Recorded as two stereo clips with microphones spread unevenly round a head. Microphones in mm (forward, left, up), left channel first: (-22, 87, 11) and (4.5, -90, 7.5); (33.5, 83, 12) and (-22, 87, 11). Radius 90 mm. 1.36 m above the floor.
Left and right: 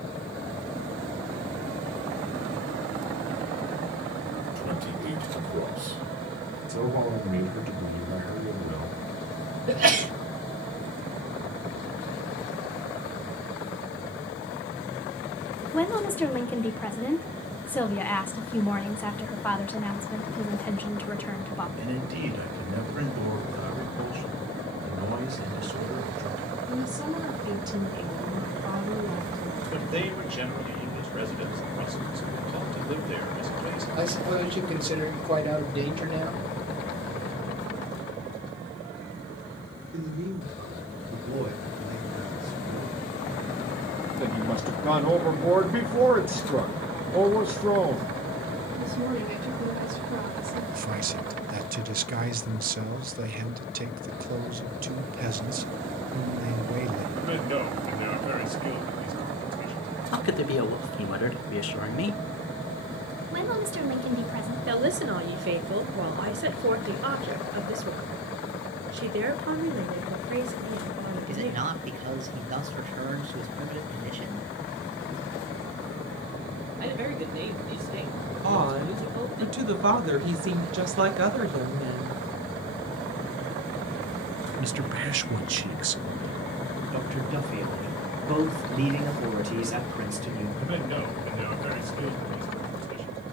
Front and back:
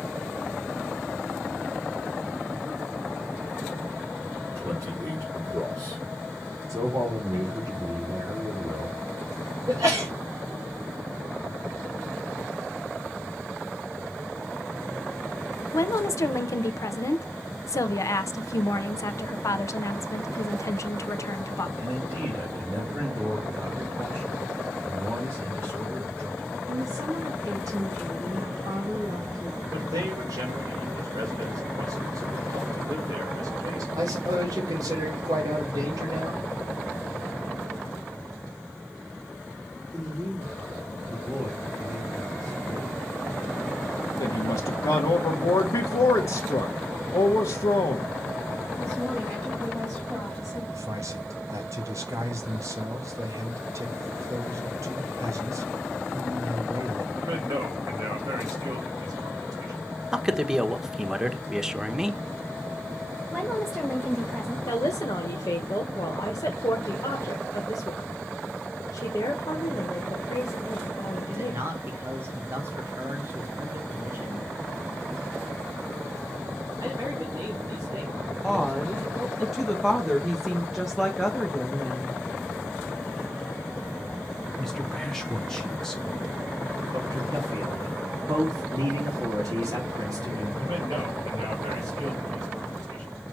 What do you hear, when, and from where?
4.5 s a man speaking: 115° right, 4 m; by 6.0 s 125° right, 4.5 m
6.7 s a man speaking: 110° right, 3 m
9.7 s a sneeze: 125° right, 2 m
15.7 s a woman speaking: 20° left, 1.0 m
21.8 s a man speaking: 110° right, 3 m
26.7 s a woman speaking: 150° right, 2.5 m
29.7 s a man speaking: 140° right, 2.5 m
34.0 s a man speaking: 145° right, 1.8 m
39.9 s a man speaking: 100° right, 2.5 m
44.2 s a woman speaking: 5° right, 1.3 m
48.8 s a woman speaking: 95° right, 2.5 m
50.7 s a man speaking: 120° right, 0.6 m
57.2 s a man speaking: 145° right, 2 m
60.1 s a man speaking: 95° left, 1.2 m
63.3 s a woman speaking: 95° right, 1.7 m
64.7 s a woman speaking: 55° right, 1.5 m
71.3 s a man speaking: 125° right, 1.0 m
76.8 s a man speaking: 115° right, 2.5 m
78.4 s a woman speaking: 95° right, 1.3 m
84.6 s a man speaking: 90° right, 0.6 m
86.9 s a man speaking: 130° right, 2.5 m
90.6 s a man speaking: 140° right, 5 m